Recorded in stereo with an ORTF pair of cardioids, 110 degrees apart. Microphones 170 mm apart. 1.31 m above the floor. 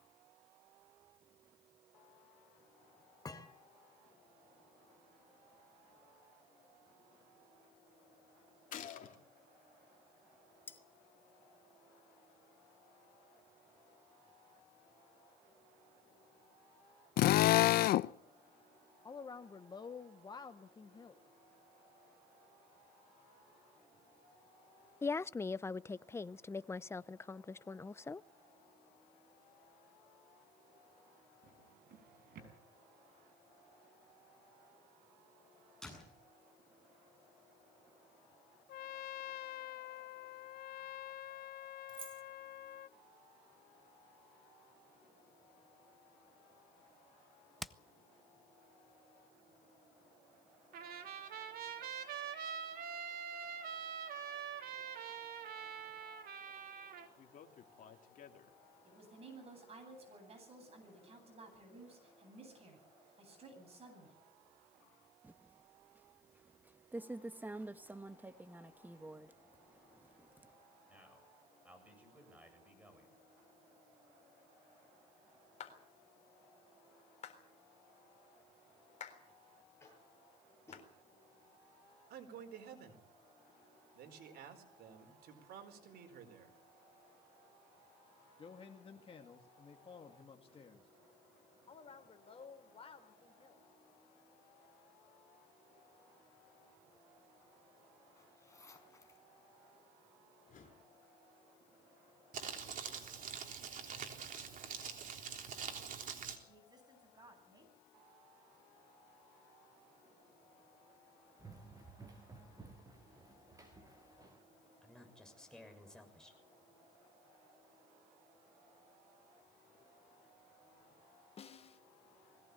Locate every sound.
3.2 s a thud: 20° left, 2.5 m
8.7 s a gunshot: 50° left, 3 m
10.7 s cutlery clinking: 15° left, 1.5 m
17.2 s a drill: 70° left, 0.6 m
19.1 s a woman speaking: 25° left, 1.0 m
25.0 s a woman speaking: 15° left, 0.5 m
31.4 s a drawer: 60° right, 6 m
35.8 s a door slam: straight ahead, 8 m
38.7 s a trumpet: 65° left, 0.6 m
41.9 s keys jangling: 30° right, 2.5 m
47.6 s hammering: straight ahead, 0.8 m
50.7 s a trumpet: 60° right, 3 m
57.2 s a man speaking: 50° left, 3 m
58.9 s a woman speaking: 35° right, 9.5 m
65.2 s typing on a keyboard: 10° right, 1.1 m
70.9 s a man speaking: 10° right, 8 m
75.6 s a clap: 40° left, 4 m
79.8 s tapping: 15° left, 9 m
82.1 s a man speaking: 70° right, 4.5 m
88.4 s a man speaking: 30° left, 2 m
91.7 s a woman speaking: 35° left, 4 m
98.2 s a zipper: 20° left, 5 m
100.5 s a whoosh: 45° left, 8 m
102.3 s crumpling: 50° right, 3.5 m
106.5 s a woman speaking: 25° right, 9 m
111.4 s running footsteps: 20° right, 5.5 m
114.8 s a man speaking: 5° left, 6.5 m
121.4 s a snare drum: 40° left, 1.5 m